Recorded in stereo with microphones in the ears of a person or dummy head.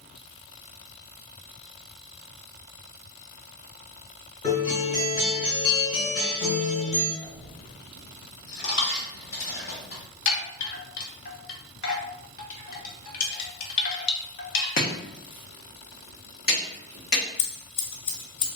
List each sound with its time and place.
4.4 s a guitar: 35° left (ahead or behind), 1.5 m
7.2 s a dropped coin: 70° left (ahead or behind), 1.3 m
10.2 s a chime: 50° left (ahead or behind), 0.8 m
14.8 s chopping: 45° left (ahead or behind), 0.9 m
17.4 s scissors: 60° left (ahead or behind), 1.5 m